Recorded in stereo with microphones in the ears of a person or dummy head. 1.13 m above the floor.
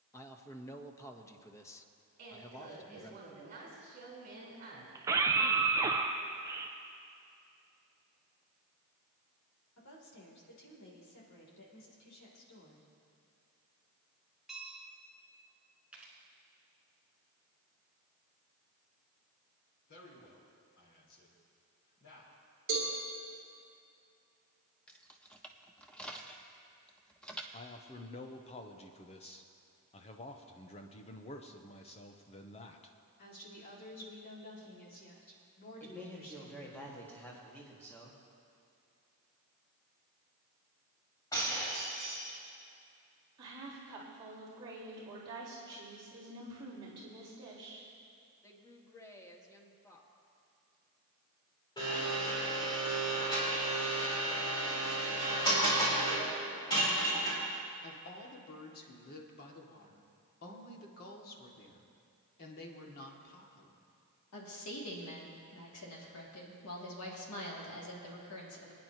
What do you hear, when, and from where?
0.1 s a man speaking: 15° left (ahead or behind), 1.1 m
2.2 s a woman speaking: 45° right (ahead or behind), 4.5 m
5.0 s a scream: 15° right (ahead or behind), 0.6 m
9.8 s a woman speaking: 80° left, 3.5 m
14.5 s a bell: 5° right (ahead or behind), 2 m
15.9 s a camera shutter: 5° right (ahead or behind), 1.8 m
19.9 s a man speaking: 70° left (ahead or behind), 4 m
22.7 s a cowbell: 45° right (ahead or behind), 2.5 m
24.9 s keys jangling: 5° left (ahead or behind), 0.9 m
27.5 s a man speaking: 25° left (ahead or behind), 0.8 m
33.2 s a woman speaking: 40° left (ahead or behind), 2.5 m
35.8 s a man speaking: 5° left (ahead or behind), 1.9 m
41.3 s breaking glass: 15° left (ahead or behind), 3.5 m
43.4 s a woman speaking: 25° right (ahead or behind), 4 m
48.4 s a woman speaking: 15° left (ahead or behind), 1.7 m
51.8 s a blender: 20° left (ahead or behind), 4 m
57.8 s a woman speaking: 55° left (ahead or behind), 2 m
64.3 s a woman speaking: 70° left (ahead or behind), 2.5 m